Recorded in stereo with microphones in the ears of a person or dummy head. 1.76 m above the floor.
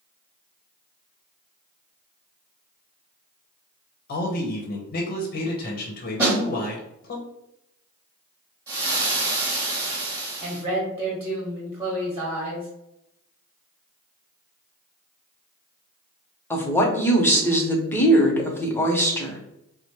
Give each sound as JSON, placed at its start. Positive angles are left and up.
{"t": 4.1, "sound": "a man speaking", "side_deg": 50, "distance_m": 0.8}
{"t": 6.2, "sound": "a snare drum", "side_deg": -10, "distance_m": 1.7}
{"t": 8.7, "sound": "frying", "side_deg": -20, "distance_m": 1.0}
{"t": 10.4, "sound": "a woman speaking", "side_deg": -10, "distance_m": 1.0}
{"t": 16.5, "sound": "a woman speaking", "side_deg": 15, "distance_m": 0.7}